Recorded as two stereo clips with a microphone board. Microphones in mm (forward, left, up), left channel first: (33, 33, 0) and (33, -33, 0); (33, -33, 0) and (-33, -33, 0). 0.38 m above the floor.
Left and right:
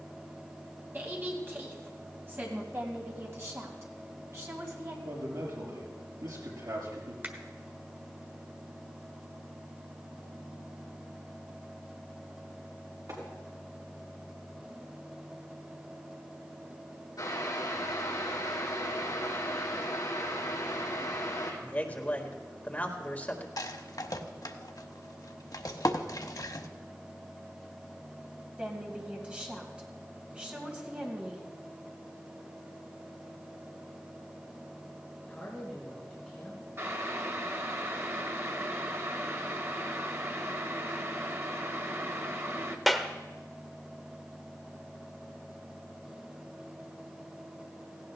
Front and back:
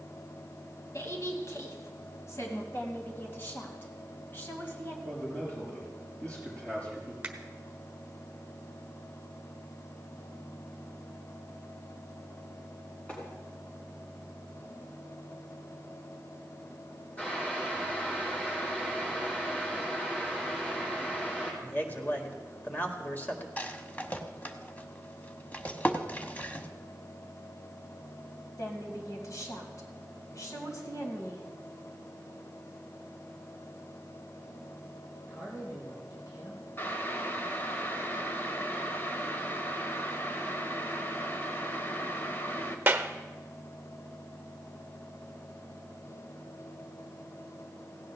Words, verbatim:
Baby teeth, said Mo. Then they began to shout. Show us the end. Fundamentally, this catastrophe... The eggs are laid. The mouth of the receptacle. Then they began to shout. Show us the enemy. Hardly knew what to count.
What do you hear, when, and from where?
0.9 s a woman speaking: 35° right, 3 m
2.7 s a woman speaking: 50° right, 2.5 m
5.0 s a man speaking: 70° right, 6.5 m
7.2 s a finger snap: 125° right, 1.3 m
13.1 s tapping: 65° right, 4 m
17.2 s boiling: 65° left, 4.5 m
21.6 s a man speaking: 40° left, 1.6 m
23.6 s a rattle: 65° left, 0.8 m
28.6 s a woman speaking: 20° right, 2.5 m
35.2 s a man speaking: 5° left, 4 m
36.8 s boiling: 50° right, 1.2 m
42.9 s a clap: straight behind, 0.8 m